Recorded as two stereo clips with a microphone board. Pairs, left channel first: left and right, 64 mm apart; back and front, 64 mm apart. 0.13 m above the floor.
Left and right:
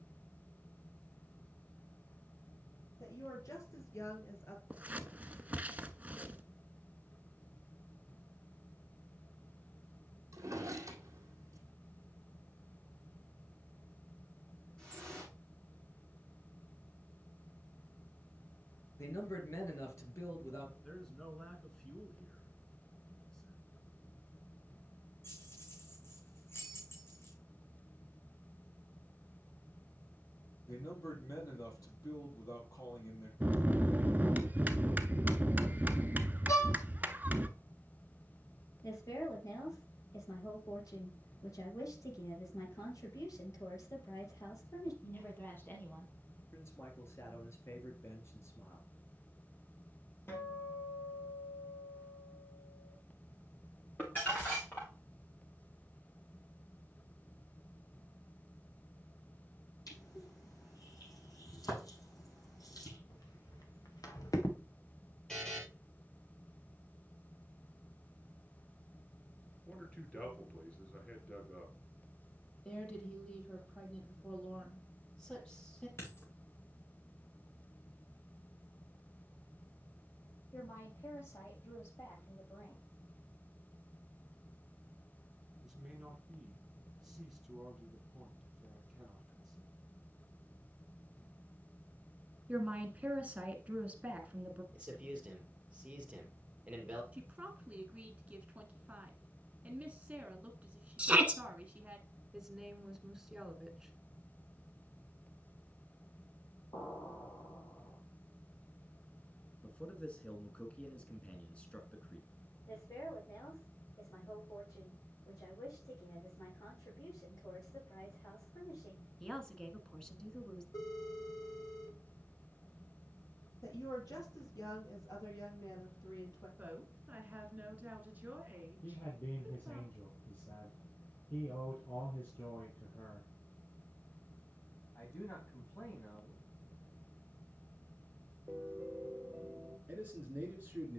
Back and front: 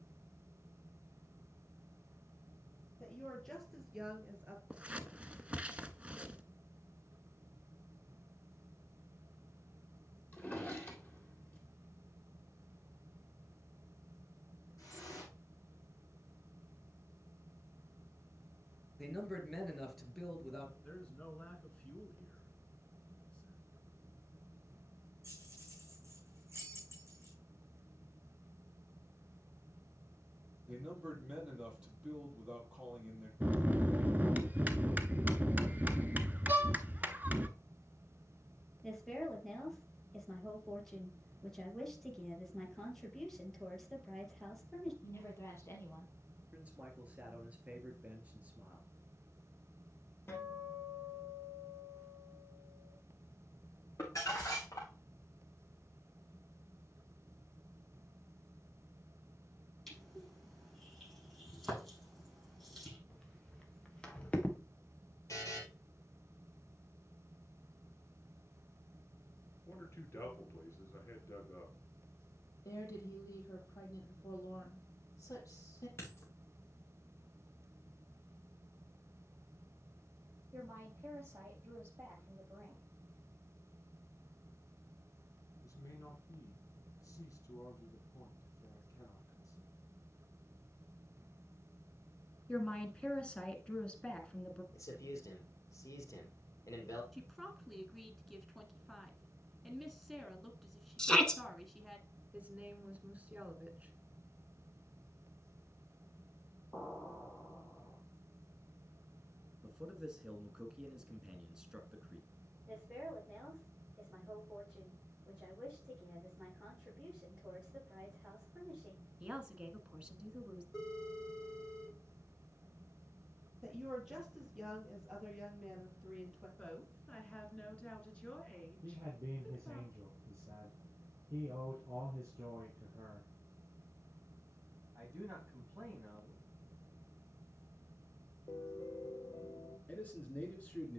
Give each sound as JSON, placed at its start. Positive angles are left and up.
{"t": 3.0, "sound": "a woman speaking", "azimuth_deg": 110, "distance_m": 2.5}
{"t": 4.7, "sound": "scissors", "azimuth_deg": -50, "distance_m": 0.6}
{"t": 10.3, "sound": "a drawer", "azimuth_deg": -125, "distance_m": 2.0}
{"t": 14.8, "sound": "dripping", "azimuth_deg": 165, "distance_m": 4.5}
{"t": 19.0, "sound": "a man speaking", "azimuth_deg": 90, "distance_m": 2.5}
{"t": 20.8, "sound": "a man speaking", "azimuth_deg": 150, "distance_m": 1.3}
{"t": 25.2, "sound": "keys jangling", "azimuth_deg": 45, "distance_m": 5.0}
{"t": 30.7, "sound": "a man speaking", "azimuth_deg": 70, "distance_m": 3.5}
{"t": 33.4, "sound": "a bell", "azimuth_deg": -45, "distance_m": 0.7}
{"t": 36.5, "sound": "a violin", "azimuth_deg": 60, "distance_m": 1.1}
{"t": 38.8, "sound": "a woman speaking", "azimuth_deg": 95, "distance_m": 3.5}
{"t": 45.0, "sound": "a woman speaking", "azimuth_deg": 140, "distance_m": 2.5}
{"t": 46.5, "sound": "a man speaking", "azimuth_deg": 60, "distance_m": 1.9}
{"t": 50.3, "sound": "a guitar", "azimuth_deg": 135, "distance_m": 3.0}
{"t": 54.0, "sound": "crumpling", "azimuth_deg": 150, "distance_m": 3.5}
{"t": 59.9, "sound": "crushing", "azimuth_deg": 95, "distance_m": 6.5}
{"t": 63.1, "sound": "footsteps", "azimuth_deg": 95, "distance_m": 3.5}
{"t": 65.3, "sound": "a buzzer", "azimuth_deg": 165, "distance_m": 3.0}
{"t": 69.7, "sound": "a man speaking", "azimuth_deg": 155, "distance_m": 2.5}
{"t": 72.7, "sound": "a woman speaking", "azimuth_deg": 165, "distance_m": 4.0}
{"t": 76.0, "sound": "a dropped coin", "azimuth_deg": 135, "distance_m": 4.0}
{"t": 80.5, "sound": "a woman speaking", "azimuth_deg": 55, "distance_m": 6.0}
{"t": 85.6, "sound": "a man speaking", "azimuth_deg": -175, "distance_m": 3.5}
{"t": 92.5, "sound": "a woman speaking", "azimuth_deg": -130, "distance_m": 1.5}
{"t": 94.7, "sound": "a man speaking", "azimuth_deg": -160, "distance_m": 2.5}
{"t": 97.1, "sound": "a woman speaking", "azimuth_deg": -90, "distance_m": 1.1}
{"t": 101.0, "sound": "a shout", "azimuth_deg": -120, "distance_m": 1.1}
{"t": 102.3, "sound": "a woman speaking", "azimuth_deg": -20, "distance_m": 1.3}
{"t": 106.7, "sound": "an explosion", "azimuth_deg": 110, "distance_m": 1.8}
{"t": 109.6, "sound": "a man speaking", "azimuth_deg": 60, "distance_m": 1.2}
{"t": 112.7, "sound": "a woman speaking", "azimuth_deg": 75, "distance_m": 6.5}
{"t": 119.2, "sound": "a woman speaking", "azimuth_deg": 30, "distance_m": 1.0}
{"t": 120.7, "sound": "a phone ringing", "azimuth_deg": 95, "distance_m": 4.0}
{"t": 123.6, "sound": "a woman speaking", "azimuth_deg": 80, "distance_m": 3.5}
{"t": 126.6, "sound": "a woman speaking", "azimuth_deg": -130, "distance_m": 1.8}
{"t": 128.8, "sound": "a man speaking", "azimuth_deg": 35, "distance_m": 3.0}
{"t": 134.9, "sound": "a man speaking", "azimuth_deg": 50, "distance_m": 5.5}
{"t": 138.5, "sound": "a piano", "azimuth_deg": -160, "distance_m": 0.9}
{"t": 139.9, "sound": "a man speaking", "azimuth_deg": -135, "distance_m": 1.8}